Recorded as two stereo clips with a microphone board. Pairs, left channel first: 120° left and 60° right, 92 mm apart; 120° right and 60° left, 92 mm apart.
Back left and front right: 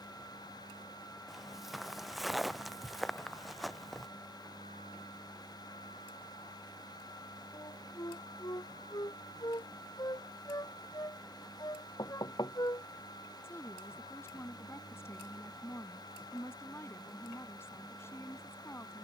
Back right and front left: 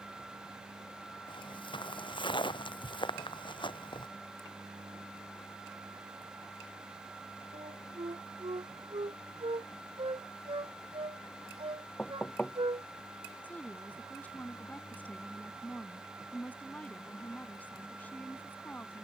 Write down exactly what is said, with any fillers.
Sylvia was the first one at the breakfast table the next morning, and was delighted when her mother said that she and Missus Carleton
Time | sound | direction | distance
1.3 | footsteps | 150° right | ?
7.5 | a flute | 70° left | ?
12.0 | knocking | 160° left | ?
13.4 | a woman speaking | 170° left | ?